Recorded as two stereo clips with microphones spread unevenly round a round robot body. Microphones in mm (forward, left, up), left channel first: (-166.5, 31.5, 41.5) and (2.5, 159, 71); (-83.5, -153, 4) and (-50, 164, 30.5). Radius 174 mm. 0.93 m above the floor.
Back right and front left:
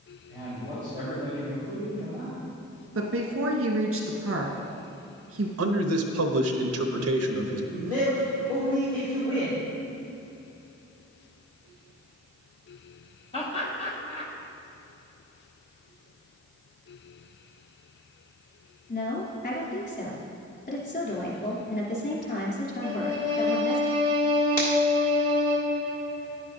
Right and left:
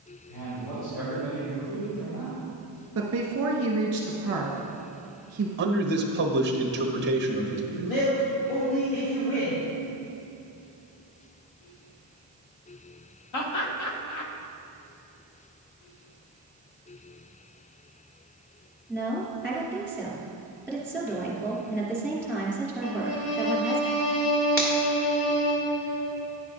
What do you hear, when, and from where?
0.3 s a man speaking: 95° right, 2.5 m
3.0 s a woman speaking: 35° left, 1.3 m
5.6 s a man speaking: 20° left, 0.8 m
7.7 s a man speaking: 95° right, 2.5 m
13.3 s laughter: 85° right, 1.1 m
18.9 s a woman speaking: straight behind, 3 m
22.8 s a violin: 80° right, 1.5 m
24.6 s a finger snap: 145° right, 2 m